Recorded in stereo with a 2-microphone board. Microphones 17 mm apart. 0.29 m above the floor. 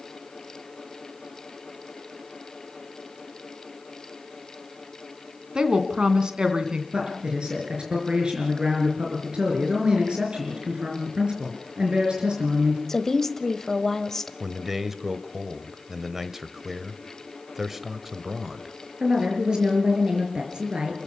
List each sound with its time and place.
5.5 s a woman speaking: 45° right (ahead or behind), 2.5 m
6.9 s a man speaking: 55° right (ahead or behind), 4.5 m
12.9 s a woman speaking: 15° left (ahead or behind), 1.3 m
14.4 s a man speaking: 15° right (ahead or behind), 1.3 m
19.0 s a woman speaking: 45° right (ahead or behind), 4.5 m